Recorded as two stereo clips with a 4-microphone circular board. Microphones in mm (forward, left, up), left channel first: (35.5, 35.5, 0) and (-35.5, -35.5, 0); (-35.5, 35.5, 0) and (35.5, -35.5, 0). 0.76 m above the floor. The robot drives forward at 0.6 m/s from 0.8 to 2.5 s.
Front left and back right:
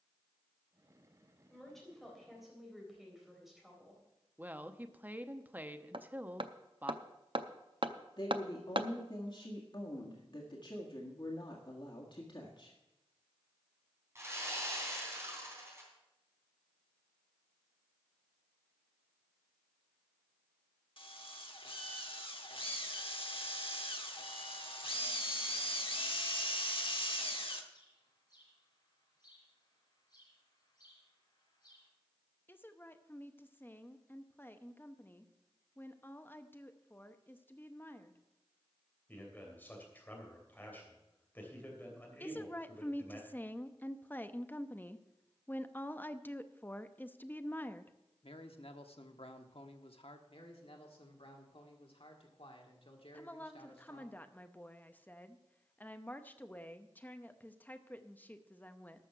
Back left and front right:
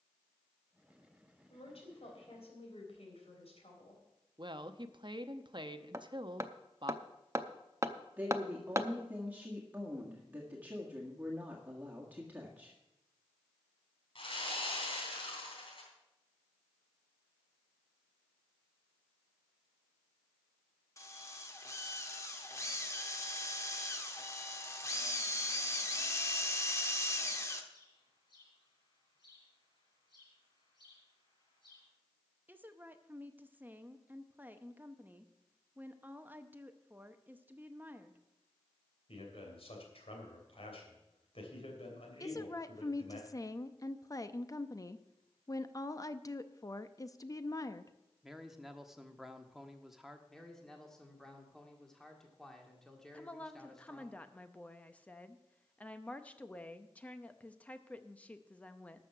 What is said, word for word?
Well, he played and played until Bob. They were the only thing she owned that the children were not allowed to touch. Is it right for me to sing and play in company when all I do it for is to be admired? Is it right for me to sing and play in company when all I do it for is to be admired? Mary's nettlesome brown pony was hard. Mary's nettlesome brown pony was hard to quiet until Jerry Come along reached to out the a strong. commandant, my boy, I said, and I marched away, tearing up his typewritten sheets as I went.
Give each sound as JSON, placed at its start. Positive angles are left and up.
{"t": 1.5, "sound": "a woman speaking", "azimuth_deg": 130, "distance_m": 3.0}
{"t": 4.4, "sound": "a woman speaking", "azimuth_deg": -65, "distance_m": 0.7}
{"t": 5.9, "sound": "hammering", "azimuth_deg": -105, "distance_m": 0.6}
{"t": 8.2, "sound": "a woman speaking", "azimuth_deg": 25, "distance_m": 1.8}
{"t": 14.2, "sound": "sawing", "azimuth_deg": 165, "distance_m": 3.5}
{"t": 21.0, "sound": "a drill", "azimuth_deg": 75, "distance_m": 1.1}
{"t": 27.7, "sound": "a bird", "azimuth_deg": 100, "distance_m": 6.5}
{"t": 32.5, "sound": "a woman speaking", "azimuth_deg": 5, "distance_m": 0.8}
{"t": 39.1, "sound": "a man speaking", "azimuth_deg": 120, "distance_m": 3.0}
{"t": 42.2, "sound": "a woman speaking", "azimuth_deg": 105, "distance_m": 0.6}
{"t": 48.2, "sound": "a man speaking", "azimuth_deg": 40, "distance_m": 1.1}
{"t": 50.3, "sound": "a man speaking", "azimuth_deg": 50, "distance_m": 1.8}
{"t": 53.1, "sound": "a woman speaking", "azimuth_deg": 80, "distance_m": 0.6}